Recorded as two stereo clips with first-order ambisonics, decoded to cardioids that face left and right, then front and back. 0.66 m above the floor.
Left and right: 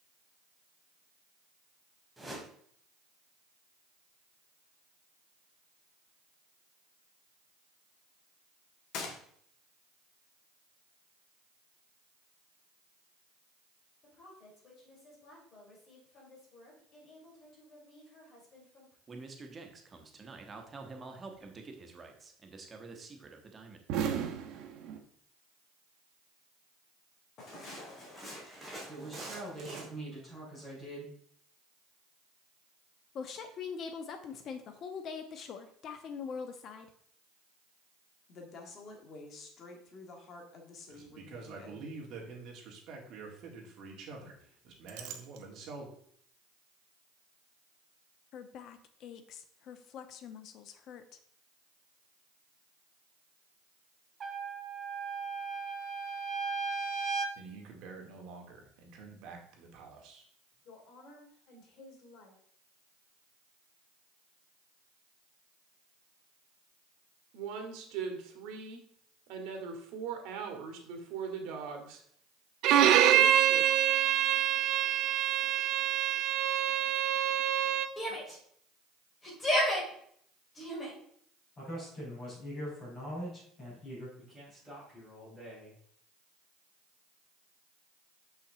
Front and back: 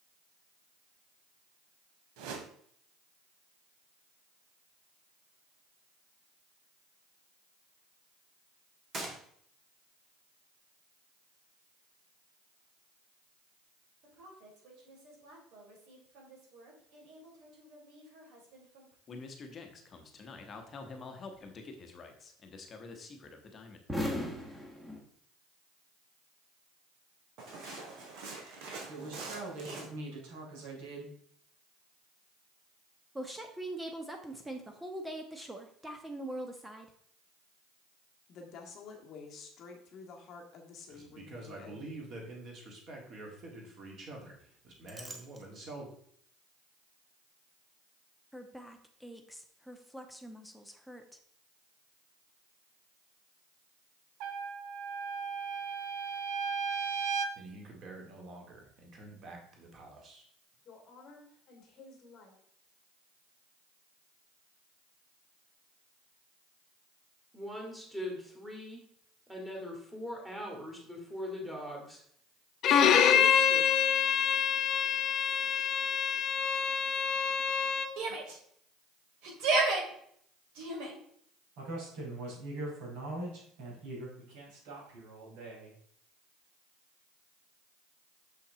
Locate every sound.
2.2 s a whoosh: straight behind, 1.3 m
8.9 s a gunshot: 110° left, 1.3 m
14.0 s a woman speaking: 145° left, 3 m
19.1 s a man speaking: 35° right, 0.9 m
23.9 s an explosion: 95° right, 1.1 m
27.4 s footsteps: 145° left, 2.5 m; by 29.9 s 140° right, 2 m
28.9 s a woman speaking: 165° left, 3.5 m
33.1 s a woman speaking: 100° left, 0.6 m
38.3 s a woman speaking: 45° left, 1.3 m
40.9 s a man speaking: 130° right, 2.0 m
44.9 s a clink: 100° right, 1.1 m
48.3 s a woman speaking: 90° left, 0.6 m
54.2 s a trumpet: 155° right, 0.9 m
57.4 s a man speaking: 125° right, 1.8 m
60.6 s a woman speaking: 55° left, 2 m
67.3 s a woman speaking: 95° right, 1.7 m
72.6 s a violin: 50° right, 0.7 m
78.0 s a shout: 160° left, 3 m
81.6 s a man speaking: 155° left, 4.5 m
84.2 s a man speaking: 175° left, 4.5 m